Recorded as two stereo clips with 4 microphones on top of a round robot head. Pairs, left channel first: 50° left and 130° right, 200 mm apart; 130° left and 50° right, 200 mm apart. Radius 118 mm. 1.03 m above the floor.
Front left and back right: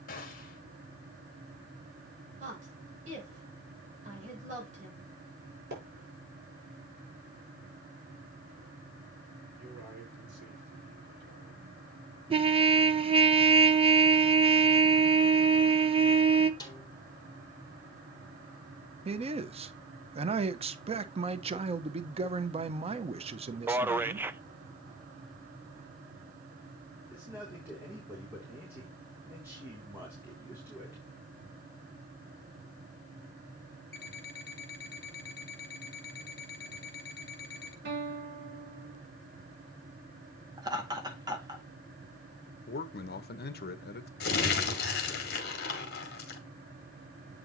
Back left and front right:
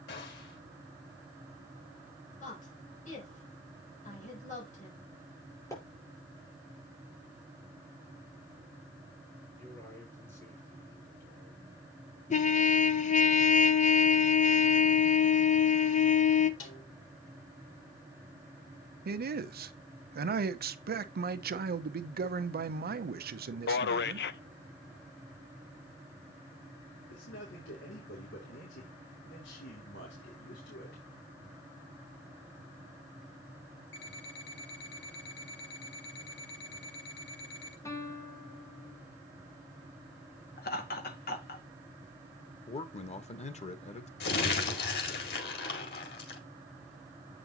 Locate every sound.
0.1 s a gunshot: 95° left, 2 m
2.4 s a woman speaking: straight behind, 4 m
5.7 s a splash: 160° right, 4.5 m
9.6 s a man speaking: 155° right, 6 m
12.3 s a trumpet: 175° left, 0.9 m
16.6 s a snare drum: 125° left, 3.5 m
19.1 s a man speaking: 75° right, 0.7 m
23.7 s a man speaking: 155° left, 0.7 m
27.1 s a man speaking: 150° left, 3 m
33.9 s an alarm clock: 95° left, 1.8 m
37.9 s a guitar: 160° right, 3.5 m
40.6 s laughter: 165° left, 2.5 m
42.7 s a man speaking: 75° left, 1.2 m
44.2 s crumpling: 90° left, 2.0 m